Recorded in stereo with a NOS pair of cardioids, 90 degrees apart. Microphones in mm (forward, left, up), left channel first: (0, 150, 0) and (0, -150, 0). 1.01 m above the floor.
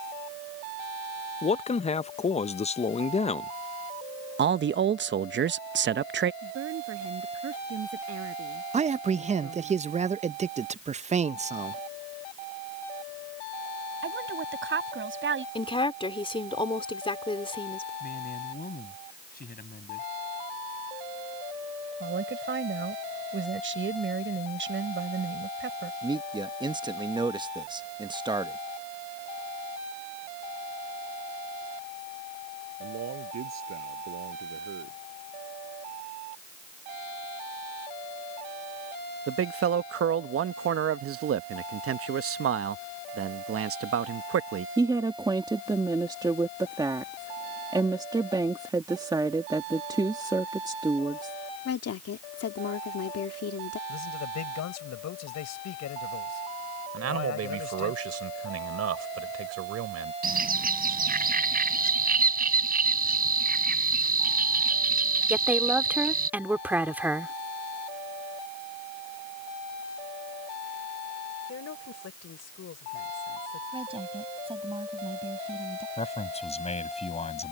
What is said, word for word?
What can have caused the slowing down? All the old soldiers set up trade. Burn for him the perfumes of Araby. I apprehend that he is rather addicted to profane song. I wonder what the cop girls value. In character, he seemed almost exactly the same as man and woman, she had amended. All I could find out was that she had married an Englishman by the name of Pepper. Mitya instantly noticed this and started. How long didst thou belong to the herd? The big fellow curled one corner of his lip in a contemptuous smile, then glanced about him quickly. He had acquainted the minister with the facts, and Mister Banks had decided that the two circuit stewards... Red Jacket said the mark of my bare feet in the... Listen to the big guns from the boats as they speak at intervals. An animal may be ferocious and cunning enough, but it takes a real man... Yet they loved her and were proud of her. There are no conflicting schools of medicine. Red Jacket said the mark of my bare feet in the... Reference was made a few lines above.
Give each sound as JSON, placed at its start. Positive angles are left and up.
{"t": 1.4, "sound": "a man speaking", "azimuth_deg": 20}
{"t": 4.4, "sound": "a man speaking", "azimuth_deg": -40}
{"t": 6.4, "sound": "a woman speaking", "azimuth_deg": -55}
{"t": 8.7, "sound": "a man speaking", "azimuth_deg": -25}
{"t": 14.0, "sound": "a woman speaking", "azimuth_deg": -40}
{"t": 15.6, "sound": "a woman speaking", "azimuth_deg": 15}
{"t": 18.0, "sound": "a man speaking", "azimuth_deg": 30}
{"t": 22.0, "sound": "a woman speaking", "azimuth_deg": -40}
{"t": 26.0, "sound": "a man speaking", "azimuth_deg": -15}
{"t": 32.8, "sound": "a man speaking", "azimuth_deg": -60}
{"t": 39.3, "sound": "a man speaking", "azimuth_deg": -50}
{"t": 44.8, "sound": "a woman speaking", "azimuth_deg": -15}
{"t": 51.6, "sound": "a woman speaking", "azimuth_deg": 55}
{"t": 53.9, "sound": "a man speaking", "azimuth_deg": 65}
{"t": 56.9, "sound": "a man speaking", "azimuth_deg": -55}
{"t": 60.2, "sound": "a bird", "azimuth_deg": -30}
{"t": 65.3, "sound": "a woman speaking", "azimuth_deg": -5}
{"t": 71.5, "sound": "a woman speaking", "azimuth_deg": 55}
{"t": 73.7, "sound": "a woman speaking", "azimuth_deg": -20}
{"t": 76.0, "sound": "a man speaking", "azimuth_deg": 20}